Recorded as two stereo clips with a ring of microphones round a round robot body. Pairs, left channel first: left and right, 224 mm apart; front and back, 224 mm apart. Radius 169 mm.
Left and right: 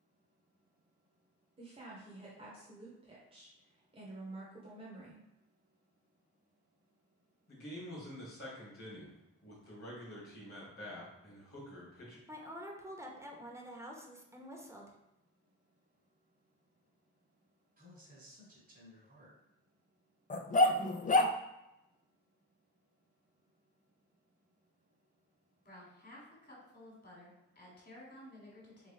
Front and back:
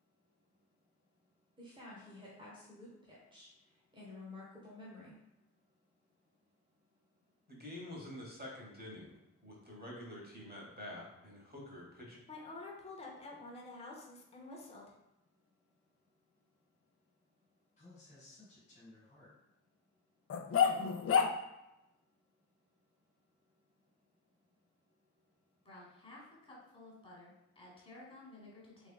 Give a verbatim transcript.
They found he had absolute pitch and a remarkable memory. The game was in the second inning, with the regular team at bat and Hooker pitching. My owner pulled up at one of the houses and whistled. Ellis has such a tender heart. Brown half a cup full of butter, add tarragon vinegar to taste.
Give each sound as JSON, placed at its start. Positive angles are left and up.
{"t": 1.6, "sound": "a woman speaking", "azimuth_deg": -130, "distance_m": 0.9}
{"t": 7.5, "sound": "a man speaking", "azimuth_deg": 140, "distance_m": 1.9}
{"t": 12.3, "sound": "a woman speaking", "azimuth_deg": -25, "distance_m": 0.9}
{"t": 17.8, "sound": "a man speaking", "azimuth_deg": -50, "distance_m": 1.9}
{"t": 20.3, "sound": "a dog barking", "azimuth_deg": 30, "distance_m": 0.6}
{"t": 25.6, "sound": "a woman speaking", "azimuth_deg": 55, "distance_m": 1.7}